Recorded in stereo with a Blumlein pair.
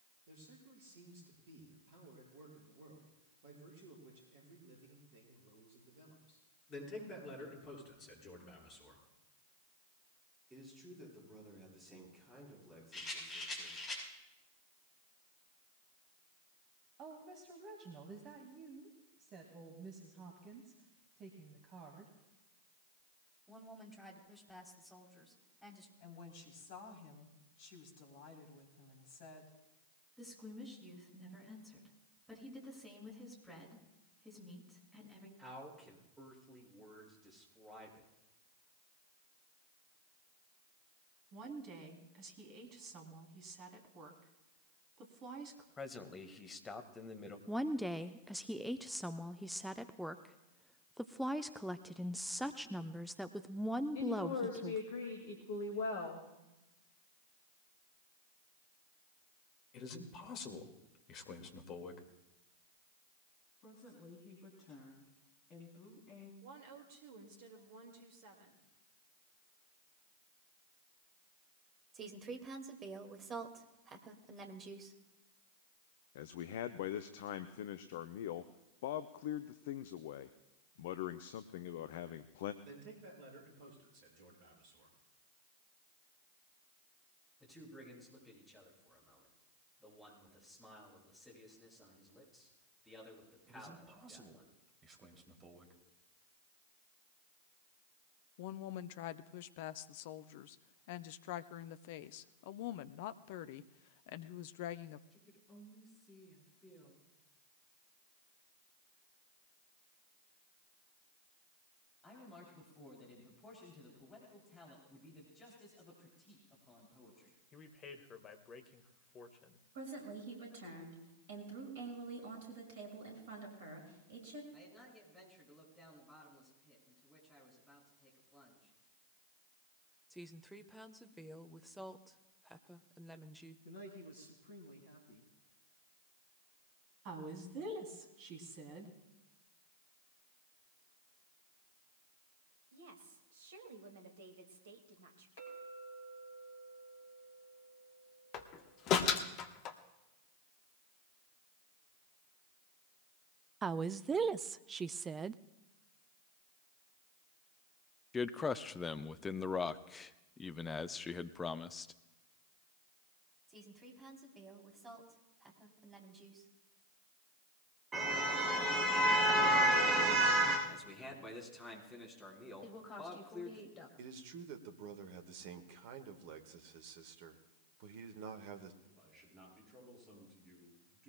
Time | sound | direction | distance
0.3 | a man speaking | 55° right | 5.5 m
6.7 | a man speaking | 30° left | 9 m
10.5 | a man speaking | 10° right | 9.5 m
12.9 | a rattle | 15° left | 6 m
17.0 | a woman speaking | 30° right | 2.0 m
23.5 | a woman speaking | straight ahead | 3.5 m
26.0 | a woman speaking | 50° left | 3.5 m
30.2 | a woman speaking | straight ahead | 6 m
35.4 | a man speaking | 10° right | 6 m
41.3 | a woman speaking | 35° right | 3 m
45.8 | a man speaking | 15° left | 1.7 m
47.5 | a woman speaking | straight ahead | 0.6 m
54.0 | a woman speaking | 55° left | 2.0 m
59.7 | a man speaking | 35° left | 2.0 m
63.6 | a woman speaking | 30° left | 3.5 m
66.4 | a woman speaking | 55° right | 2.0 m
71.9 | a woman speaking | 25° right | 2 m
76.2 | a man speaking | 55° left | 0.6 m
82.6 | a man speaking | 45° right | 6 m
87.4 | a man speaking | 5° left | 7 m
93.5 | a man speaking | 25° right | 3 m
98.4 | a woman speaking | 50° left | 0.6 m
105.1 | a woman speaking | 10° left | 9 m
112.0 | a man speaking | 15° left | 3 m
117.5 | a man speaking | 25° left | 1.6 m
119.8 | a woman speaking | 55° right | 6 m
124.5 | a man speaking | 5° left | 6.5 m
130.1 | a woman speaking | straight ahead | 1.0 m
133.7 | a man speaking | 65° left | 2.5 m
137.1 | a woman speaking | 40° right | 3 m
142.7 | a woman speaking | 65° right | 1.9 m
145.4 | a clink | 60° left | 4.5 m
148.3 | a door slam | 35° left | 1.1 m
153.6 | a woman speaking | 20° right | 0.5 m
158.1 | a man speaking | 15° left | 0.7 m
163.5 | a woman speaking | 15° right | 3.5 m
167.9 | a car horn | 20° right | 6.5 m
170.7 | a man speaking | 15° left | 4 m
172.6 | a woman speaking | 25° left | 2.5 m
174.0 | a man speaking | 50° right | 1.5 m
178.8 | a man speaking | 25° right | 8.5 m